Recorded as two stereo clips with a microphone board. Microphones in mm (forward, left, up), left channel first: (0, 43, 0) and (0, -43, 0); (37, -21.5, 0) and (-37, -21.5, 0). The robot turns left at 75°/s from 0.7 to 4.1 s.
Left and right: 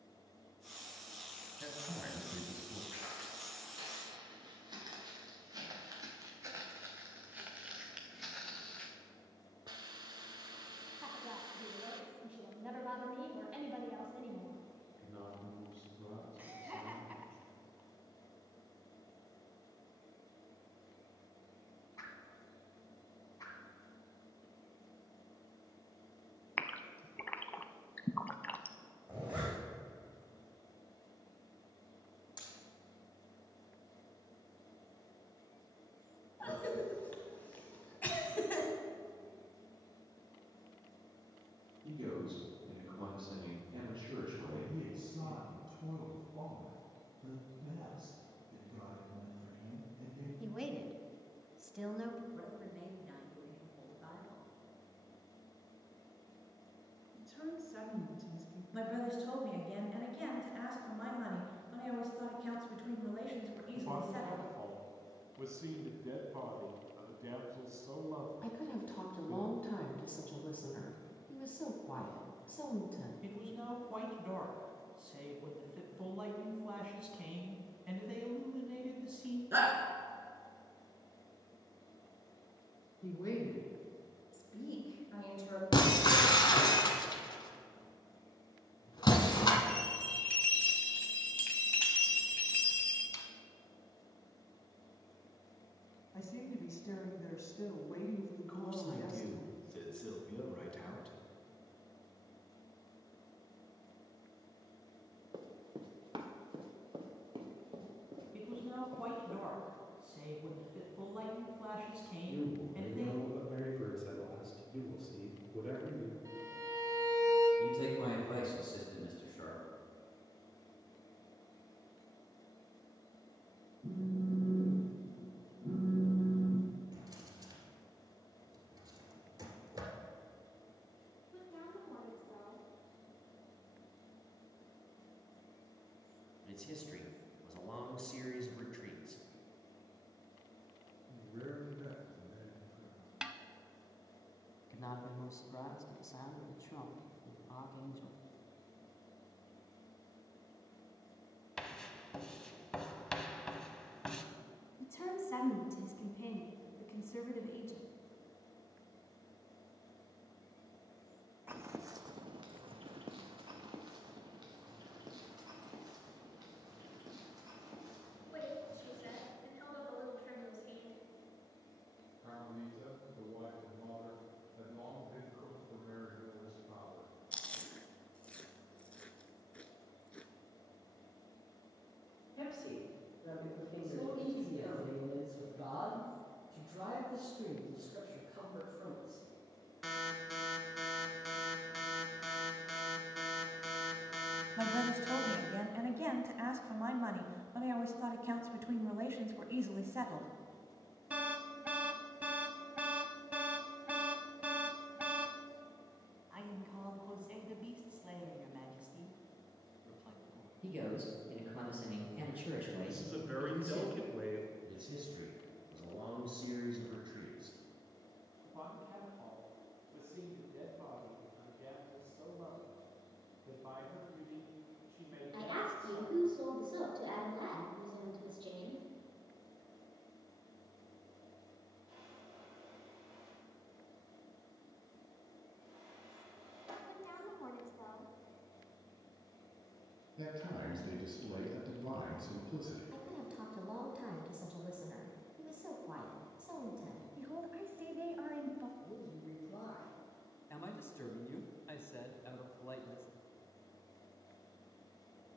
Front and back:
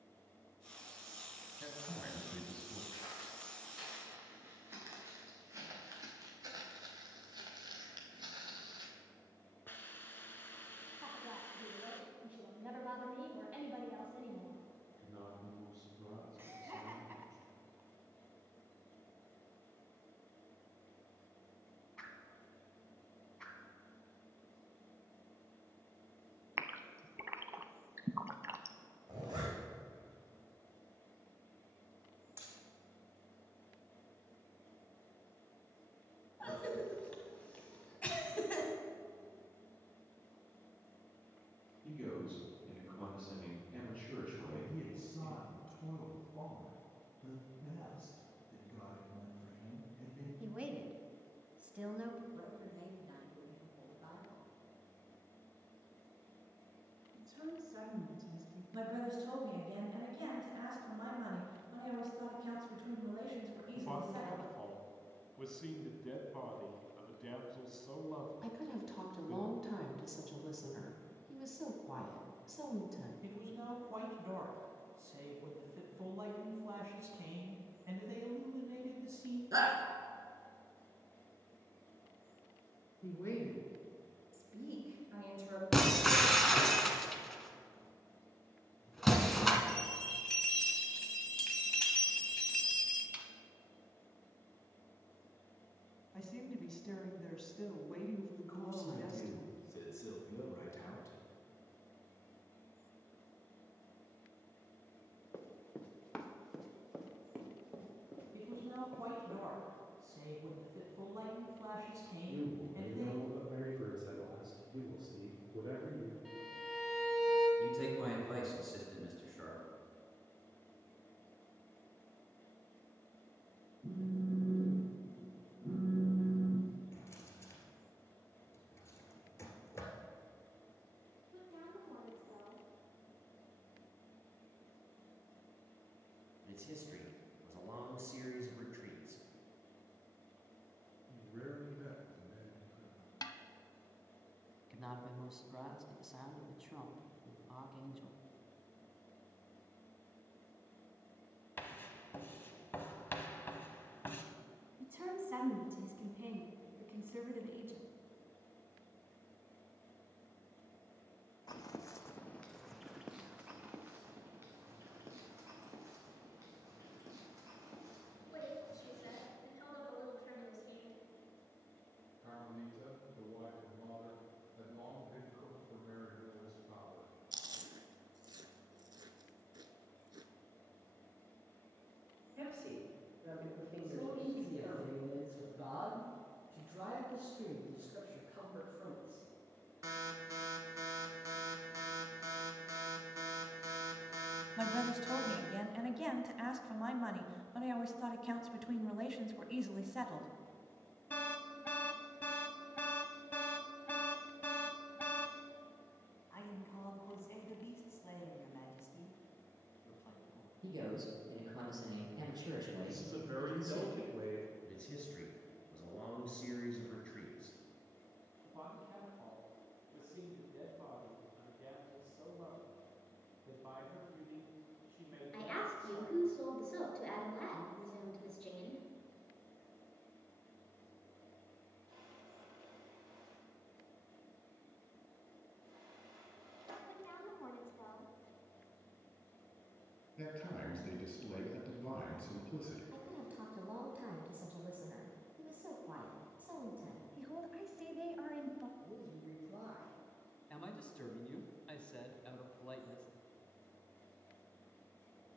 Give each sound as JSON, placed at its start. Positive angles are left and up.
{"t": 1.6, "sound": "a man speaking", "azimuth_deg": 20, "distance_m": 1.4}
{"t": 2.9, "sound": "footsteps", "azimuth_deg": -25, "distance_m": 4.5}
{"t": 9.7, "sound": "a hiss", "azimuth_deg": -60, "distance_m": 0.8}
{"t": 11.0, "sound": "a woman speaking", "azimuth_deg": -145, "distance_m": 1.5}
{"t": 15.0, "sound": "a man speaking", "azimuth_deg": -150, "distance_m": 3.0}
{"t": 16.4, "sound": "laughter", "azimuth_deg": -150, "distance_m": 1.3}
{"t": 22.0, "sound": "a whoosh", "azimuth_deg": 75, "distance_m": 1.7}
{"t": 26.6, "sound": "a gasp", "azimuth_deg": 150, "distance_m": 0.5}
{"t": 29.1, "sound": "a zipper", "azimuth_deg": -165, "distance_m": 4.5}
{"t": 32.4, "sound": "a dropped coin", "azimuth_deg": 125, "distance_m": 4.0}
{"t": 36.4, "sound": "a cough", "azimuth_deg": 45, "distance_m": 1.3}
{"t": 41.8, "sound": "a man speaking", "azimuth_deg": -100, "distance_m": 4.0}
{"t": 44.3, "sound": "a man speaking", "azimuth_deg": -75, "distance_m": 3.5}
{"t": 50.4, "sound": "a woman speaking", "azimuth_deg": -165, "distance_m": 1.1}
{"t": 52.3, "sound": "a woman speaking", "azimuth_deg": -170, "distance_m": 3.0}
{"t": 57.1, "sound": "a woman speaking", "azimuth_deg": 180, "distance_m": 2.5}
{"t": 58.7, "sound": "a woman speaking", "azimuth_deg": -175, "distance_m": 3.5}
{"t": 63.8, "sound": "a man speaking", "azimuth_deg": -80, "distance_m": 1.5}
{"t": 68.4, "sound": "a woman speaking", "azimuth_deg": 90, "distance_m": 1.4}
{"t": 73.2, "sound": "a man speaking", "azimuth_deg": -165, "distance_m": 1.8}
{"t": 79.5, "sound": "a shout", "azimuth_deg": -150, "distance_m": 2.0}
{"t": 83.0, "sound": "a woman speaking", "azimuth_deg": 45, "distance_m": 2.5}
{"t": 84.3, "sound": "a woman speaking", "azimuth_deg": 135, "distance_m": 3.5}
{"t": 85.7, "sound": "breaking glass", "azimuth_deg": 85, "distance_m": 1.2}
{"t": 89.7, "sound": "a bell", "azimuth_deg": 55, "distance_m": 1.5}
{"t": 93.1, "sound": "a snare drum", "azimuth_deg": 115, "distance_m": 1.0}
{"t": 96.1, "sound": "a woman speaking", "azimuth_deg": 75, "distance_m": 1.2}
{"t": 98.5, "sound": "a man speaking", "azimuth_deg": 15, "distance_m": 2.0}
{"t": 105.3, "sound": "running footsteps", "azimuth_deg": -60, "distance_m": 1.4}
{"t": 108.3, "sound": "a man speaking", "azimuth_deg": -165, "distance_m": 1.7}
{"t": 112.2, "sound": "a man speaking", "azimuth_deg": 180, "distance_m": 4.0}
{"t": 116.2, "sound": "a violin", "azimuth_deg": -90, "distance_m": 1.8}
{"t": 117.6, "sound": "a man speaking", "azimuth_deg": 95, "distance_m": 2.5}
{"t": 123.8, "sound": "a phone buzzing", "azimuth_deg": -125, "distance_m": 2.5}
{"t": 126.9, "sound": "a drawer", "azimuth_deg": -55, "distance_m": 2.0}
{"t": 131.3, "sound": "a woman speaking", "azimuth_deg": 155, "distance_m": 2.0}
{"t": 136.4, "sound": "a man speaking", "azimuth_deg": 170, "distance_m": 2.0}
{"t": 141.1, "sound": "a man speaking", "azimuth_deg": -115, "distance_m": 2.5}
{"t": 143.2, "sound": "a snare drum", "azimuth_deg": -10, "distance_m": 0.6}
{"t": 144.7, "sound": "a man speaking", "azimuth_deg": 100, "distance_m": 1.2}
{"t": 151.6, "sound": "writing", "azimuth_deg": 15, "distance_m": 0.8}
{"t": 154.8, "sound": "a woman speaking", "azimuth_deg": 135, "distance_m": 1.6}
{"t": 161.5, "sound": "footsteps", "azimuth_deg": -25, "distance_m": 0.8}
{"t": 168.3, "sound": "a woman speaking", "azimuth_deg": 20, "distance_m": 3.0}
{"t": 172.2, "sound": "a man speaking", "azimuth_deg": -145, "distance_m": 4.5}
{"t": 177.3, "sound": "chewing", "azimuth_deg": 165, "distance_m": 0.6}
{"t": 182.4, "sound": "a woman speaking", "azimuth_deg": 125, "distance_m": 4.0}
{"t": 183.8, "sound": "a man speaking", "azimuth_deg": -120, "distance_m": 3.0}
{"t": 189.8, "sound": "an alarm", "azimuth_deg": 180, "distance_m": 1.5}
{"t": 194.6, "sound": "a woman speaking", "azimuth_deg": -105, "distance_m": 1.1}
{"t": 201.1, "sound": "an alarm", "azimuth_deg": -35, "distance_m": 0.7}
{"t": 206.3, "sound": "a man speaking", "azimuth_deg": -25, "distance_m": 1.9}
{"t": 210.6, "sound": "a man speaking", "azimuth_deg": -160, "distance_m": 4.0}
{"t": 212.8, "sound": "a man speaking", "azimuth_deg": -175, "distance_m": 3.0}
{"t": 214.7, "sound": "a man speaking", "azimuth_deg": -80, "distance_m": 3.5}
{"t": 218.4, "sound": "a man speaking", "azimuth_deg": -135, "distance_m": 1.7}
{"t": 225.3, "sound": "a woman speaking", "azimuth_deg": -80, "distance_m": 3.0}
{"t": 231.9, "sound": "a drawer", "azimuth_deg": -165, "distance_m": 3.5}
{"t": 236.9, "sound": "a woman speaking", "azimuth_deg": 45, "distance_m": 1.5}
{"t": 240.2, "sound": "a man speaking", "azimuth_deg": -80, "distance_m": 3.5}
{"t": 242.9, "sound": "a woman speaking", "azimuth_deg": -150, "distance_m": 1.3}
{"t": 247.2, "sound": "a woman speaking", "azimuth_deg": -100, "distance_m": 1.0}
{"t": 248.8, "sound": "a man speaking", "azimuth_deg": 135, "distance_m": 3.0}
{"t": 250.5, "sound": "a man speaking", "azimuth_deg": 60, "distance_m": 1.2}